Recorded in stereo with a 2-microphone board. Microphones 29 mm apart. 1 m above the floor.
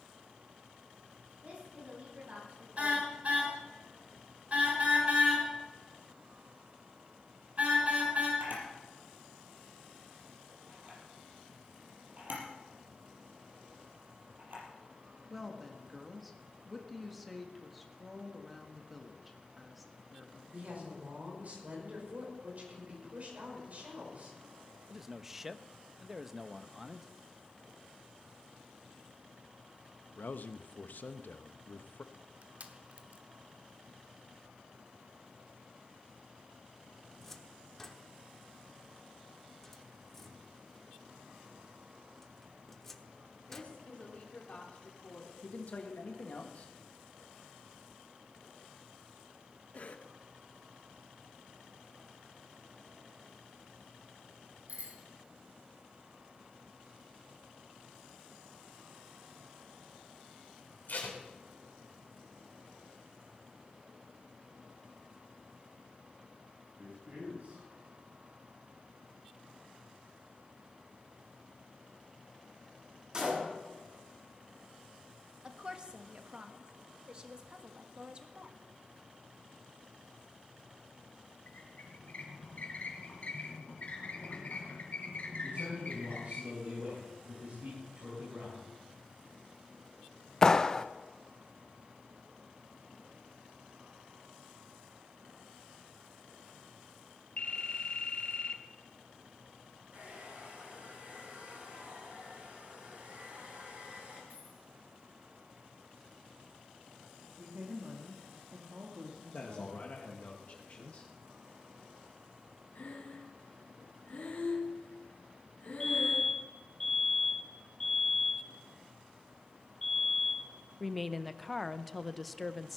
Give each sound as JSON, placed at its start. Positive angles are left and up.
{"t": 1.4, "sound": "a woman speaking", "side_deg": -50, "distance_m": 8.0}
{"t": 2.8, "sound": "a car horn", "side_deg": -50, "distance_m": 6.0}
{"t": 8.4, "sound": "a camera shutter", "side_deg": -70, "distance_m": 5.0}
{"t": 15.3, "sound": "a woman speaking", "side_deg": -5, "distance_m": 1.5}
{"t": 20.5, "sound": "a woman speaking", "side_deg": -55, "distance_m": 5.0}
{"t": 24.9, "sound": "a man speaking", "side_deg": -10, "distance_m": 0.7}
{"t": 30.2, "sound": "a man speaking", "side_deg": 75, "distance_m": 0.7}
{"t": 32.1, "sound": "crushing", "side_deg": -55, "distance_m": 1.0}
{"t": 37.2, "sound": "a cupboard door", "side_deg": 10, "distance_m": 1.0}
{"t": 43.5, "sound": "a woman speaking", "side_deg": 45, "distance_m": 2.5}
{"t": 45.4, "sound": "a man speaking", "side_deg": 50, "distance_m": 1.7}
{"t": 49.7, "sound": "a cough", "side_deg": 60, "distance_m": 1.1}
{"t": 54.7, "sound": "a bicycle bell", "side_deg": -65, "distance_m": 4.0}
{"t": 60.9, "sound": "tape being pulled", "side_deg": 80, "distance_m": 3.5}
{"t": 66.8, "sound": "a man speaking", "side_deg": -70, "distance_m": 6.5}
{"t": 73.1, "sound": "a door slam", "side_deg": -25, "distance_m": 6.5}
{"t": 75.4, "sound": "a woman speaking", "side_deg": -30, "distance_m": 1.3}
{"t": 81.5, "sound": "a squeak", "side_deg": 55, "distance_m": 3.0}
{"t": 85.4, "sound": "a man speaking", "side_deg": -85, "distance_m": 7.0}
{"t": 90.4, "sound": "a clap", "side_deg": 20, "distance_m": 0.6}
{"t": 97.4, "sound": "a phone ringing", "side_deg": 55, "distance_m": 1.3}
{"t": 99.9, "sound": "a hair dryer", "side_deg": -55, "distance_m": 8.5}
{"t": 104.3, "sound": "a dropped coin", "side_deg": -80, "distance_m": 7.5}
{"t": 107.4, "sound": "a woman speaking", "side_deg": -70, "distance_m": 1.8}
{"t": 109.3, "sound": "a man speaking", "side_deg": 55, "distance_m": 1.4}
{"t": 112.8, "sound": "breathing", "side_deg": 50, "distance_m": 3.0}
{"t": 115.8, "sound": "a fire alarm", "side_deg": 15, "distance_m": 6.5}
{"t": 120.8, "sound": "a woman speaking", "side_deg": 0, "distance_m": 0.6}